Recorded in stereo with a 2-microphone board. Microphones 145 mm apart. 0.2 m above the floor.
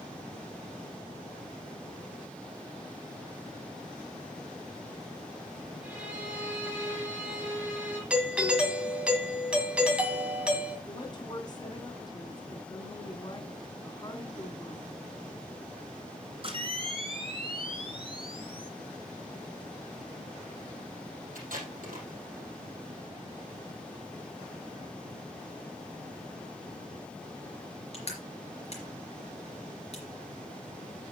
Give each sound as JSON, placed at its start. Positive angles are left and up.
{"t": 5.8, "sound": "a violin", "side_deg": -10, "distance_m": 4.5}
{"t": 8.1, "sound": "a doorbell", "side_deg": -10, "distance_m": 1.8}
{"t": 10.9, "sound": "a woman speaking", "side_deg": 30, "distance_m": 2.0}
{"t": 16.4, "sound": "a camera shutter", "side_deg": -40, "distance_m": 1.6}
{"t": 21.4, "sound": "tape being pulled", "side_deg": -75, "distance_m": 3.5}
{"t": 27.9, "sound": "crushing", "side_deg": 45, "distance_m": 3.5}